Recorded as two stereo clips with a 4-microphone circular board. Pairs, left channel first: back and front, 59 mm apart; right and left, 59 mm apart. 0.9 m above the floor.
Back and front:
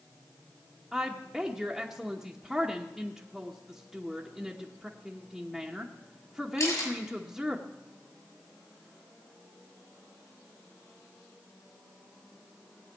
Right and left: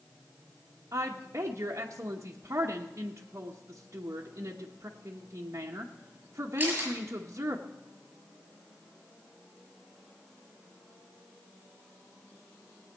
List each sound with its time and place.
0.9 s a woman speaking: 85° left, 1.0 m
6.6 s a camera shutter: 150° left, 6.5 m